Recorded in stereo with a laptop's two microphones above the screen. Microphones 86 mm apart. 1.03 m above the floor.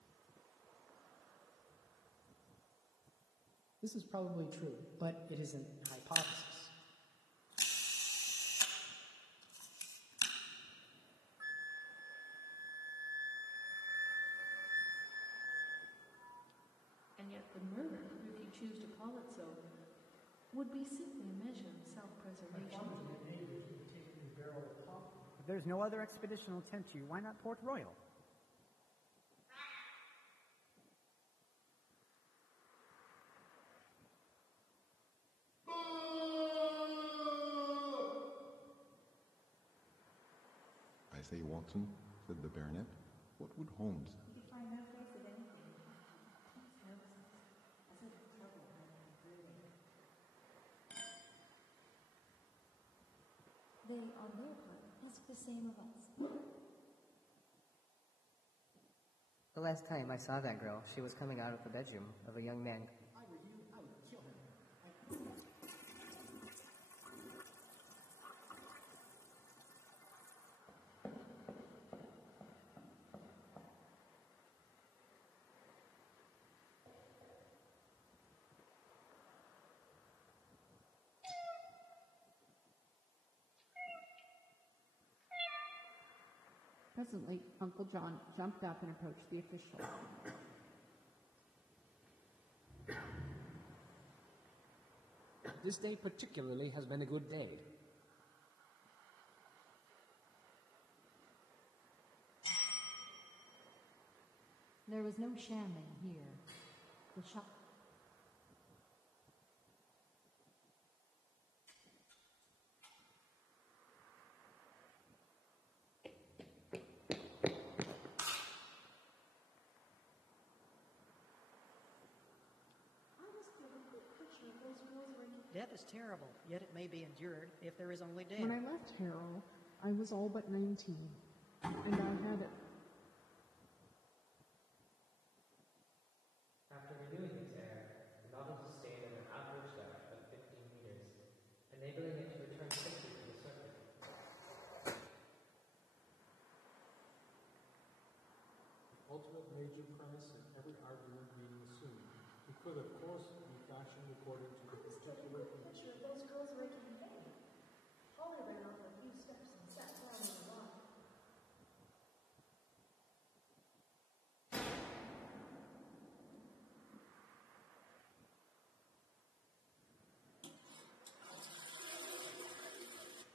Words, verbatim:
This is probably true, but it is a hypothesis. And yet the murder, if you choose to call it so, would be simply a measure of self-preservation. If there's no other expedition will tempt you, why not Port Royal? I say, Watson, said the baronet, what would Holmes? You find no trace of anything. They, on their part, ask the same of us. The last time I saw that girl, she was coming out of the bedroom of a young man. If I were you, I would kill him. I... Presently, Uncle John jumped up and approached the official. This day particularly has been a good day. There was no shamming here. The shop. Death is terrible, yet it may be endured if there is only death. When I left Harrow, I was all but nineteen, and I had it. After renewing its air, the novel sustained an average depth of fifteen meters, enabling it to return safely to the surface. The ultimate major premise in every argument being assumed, it could, of course, be fashioned according to the particular picture of those girls working in vain. Holly ran off a few steps and sat down on the lawn.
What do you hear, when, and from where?
3.8 s a man speaking: 50° right (ahead or behind), 1.2 m
5.8 s a camera shutter: 45° left (ahead or behind), 1.6 m
11.4 s a flute: 35° right (ahead or behind), 0.5 m
17.2 s a woman speaking: 5° right (ahead or behind), 2.5 m
22.5 s a woman speaking: 35° left (ahead or behind), 6 m
25.4 s a man speaking: 25° left (ahead or behind), 0.6 m
29.5 s a cat meowing: 10° right (ahead or behind), 6 m
35.7 s a scream: 20° left (ahead or behind), 9.5 m
41.1 s a man speaking: centre (ahead or behind), 0.9 m
44.3 s a woman speaking: 45° left (ahead or behind), 2.5 m
50.9 s a clink: 15° left (ahead or behind), 3.5 m
53.8 s a woman speaking: 70° left (ahead or behind), 2.0 m
56.2 s a whoosh: 80° left, 1.9 m
59.6 s a man speaking: 35° left (ahead or behind), 0.5 m
63.0 s a man speaking: 35° right (ahead or behind), 2 m
65.0 s a toilet flushing: 30° left (ahead or behind), 0.6 m
70.7 s knocking: 25° left (ahead or behind), 3.5 m
76.8 s tapping: 75° right (ahead or behind), 7.5 m
81.2 s a cat meowing: 10° right (ahead or behind), 1.1 m
87.0 s a woman speaking: 40° right (ahead or behind), 0.7 m
89.8 s a cough: 15° right (ahead or behind), 2.5 m
95.6 s a man speaking: 55° right (ahead or behind), 0.6 m
102.4 s a bell: 85° left, 6 m
104.9 s a woman speaking: 5° right (ahead or behind), 0.6 m
106.4 s dripping: 50° right (ahead or behind), 7.5 m
111.7 s a splash: 25° left (ahead or behind), 3 m
116.0 s running footsteps: 5° left (ahead or behind), 1.5 m; by 118.1 s 25° right (ahead or behind), 1.1 m
118.2 s chewing: 30° right (ahead or behind), 1.4 m
123.2 s a woman speaking: 60° left (ahead or behind), 2.5 m
125.5 s a man speaking: 5° left (ahead or behind), 0.7 m
128.4 s a woman speaking: 45° left (ahead or behind), 0.6 m
131.6 s tapping: 10° left (ahead or behind), 4 m
136.7 s a man speaking: 45° right (ahead or behind), 3.5 m
142.7 s breaking glass: 25° right (ahead or behind), 5 m
144.0 s a sliding door: 40° left (ahead or behind), 0.6 m
148.9 s a man speaking: 80° left, 3 m
154.7 s a woman speaking: 55° left (ahead or behind), 4.5 m
159.7 s cutlery clinking: 30° right (ahead or behind), 3.5 m
164.5 s a gunshot: 20° left (ahead or behind), 1.4 m
170.4 s a toilet flushing: 65° right (ahead or behind), 0.9 m